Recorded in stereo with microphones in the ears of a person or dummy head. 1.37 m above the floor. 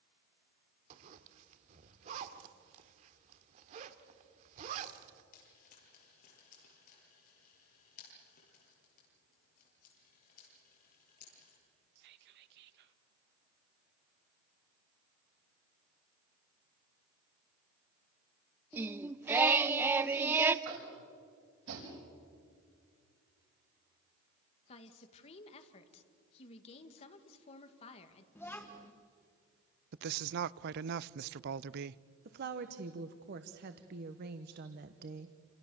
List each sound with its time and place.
0.9 s a zipper: 45° right (ahead or behind), 1.6 m
5.3 s frying: 55° left (ahead or behind), 9 m
11.9 s whispering: 65° right (ahead or behind), 2 m
18.7 s singing: 15° right (ahead or behind), 0.9 m
20.6 s tapping: 70° right (ahead or behind), 5.5 m
24.7 s a woman speaking: 35° left (ahead or behind), 2.0 m
28.4 s a child speaking: 10° left (ahead or behind), 1.5 m
29.9 s a woman speaking: 60° right (ahead or behind), 0.6 m
32.2 s a woman speaking: 50° right (ahead or behind), 1.1 m